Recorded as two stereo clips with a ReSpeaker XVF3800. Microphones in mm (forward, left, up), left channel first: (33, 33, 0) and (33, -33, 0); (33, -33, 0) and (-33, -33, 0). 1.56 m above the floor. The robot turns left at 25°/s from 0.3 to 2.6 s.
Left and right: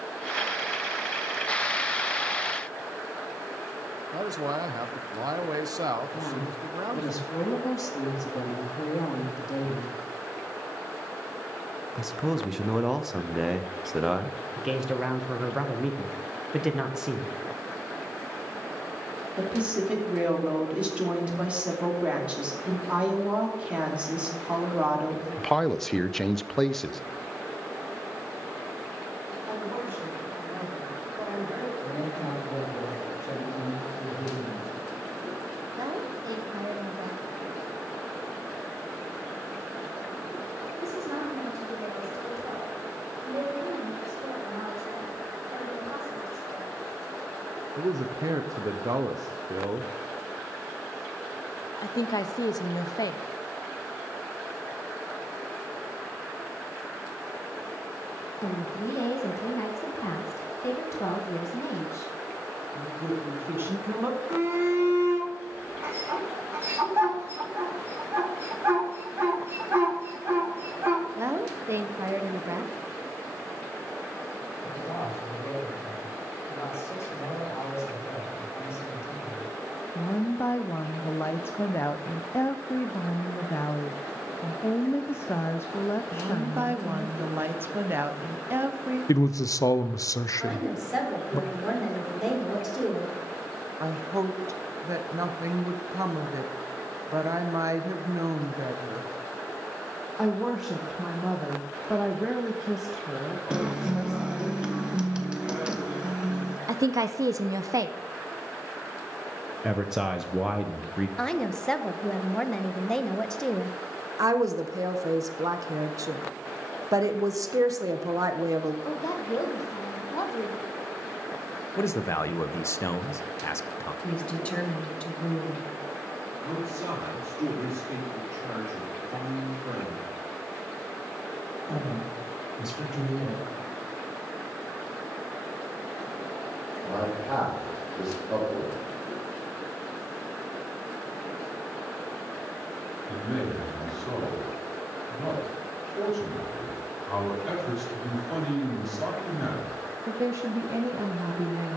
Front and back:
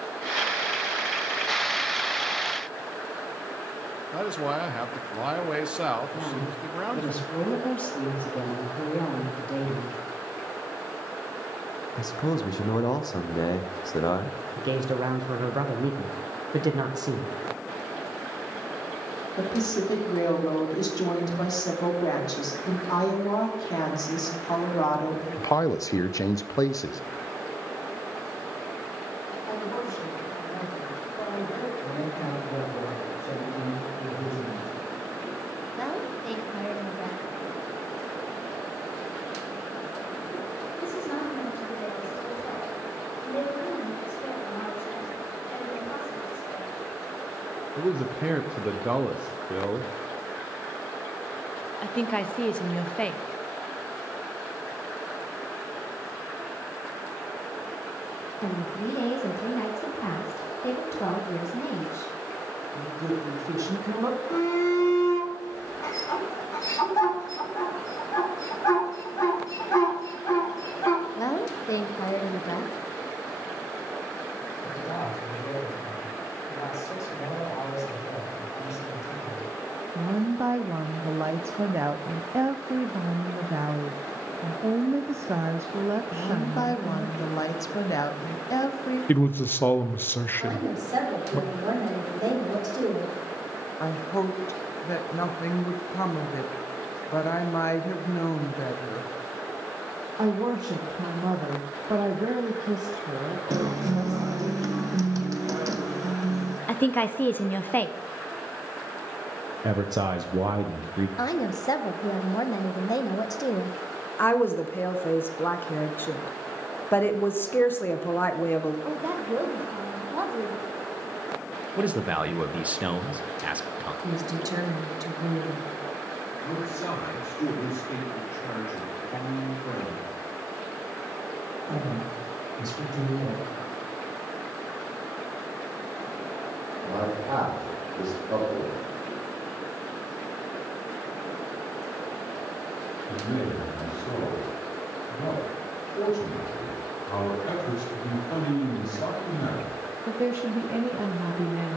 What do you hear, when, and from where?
4.1 s a man speaking: 105° right, 0.9 m
6.1 s a woman speaking: 70° left, 2 m
11.9 s a man speaking: 5° right, 0.6 m
14.6 s a man speaking: 170° right, 1.0 m
19.4 s a woman speaking: 15° right, 3 m
25.4 s a man speaking: 5° left, 0.6 m
29.5 s a woman speaking: 30° right, 5.5 m
31.8 s a man speaking: 35° left, 4 m
35.8 s a woman speaking: 90° right, 2 m
40.8 s a woman speaking: 55° right, 3.5 m
47.8 s a man speaking: 110° right, 0.8 m
51.8 s a woman speaking: 75° left, 0.8 m
58.4 s a woman speaking: 50° left, 1.9 m
62.8 s a woman speaking: 140° right, 1.8 m
64.3 s a shout: 35° right, 3.5 m
71.2 s a woman speaking: 40° right, 1.0 m
74.6 s a man speaking: 45° left, 4.5 m
80.0 s a woman speaking: 135° left, 0.5 m
86.1 s a woman speaking: 35° right, 1.0 m
89.1 s a man speaking: 55° left, 0.6 m
90.4 s a woman speaking: 170° right, 4 m
93.8 s a woman speaking: 50° right, 1.2 m
100.2 s a woman speaking: 175° right, 1.2 m
103.5 s a guitar: 165° right, 1.1 m
106.7 s a woman speaking: 60° right, 0.8 m
109.6 s a man speaking: 170° right, 0.8 m
111.2 s a woman speaking: 10° left, 1.0 m
114.2 s a woman speaking: 60° right, 1.2 m
118.8 s a woman speaking: 125° left, 1.4 m
121.8 s a man speaking: 115° left, 0.6 m
124.0 s a woman speaking: 160° left, 1.6 m
126.4 s a man speaking: 35° right, 4.5 m
131.7 s a woman speaking: 170° right, 3.5 m
136.8 s a man speaking: 170° right, 4 m
143.1 s a man speaking: 5° left, 5 m
150.1 s a woman speaking: 130° right, 1.2 m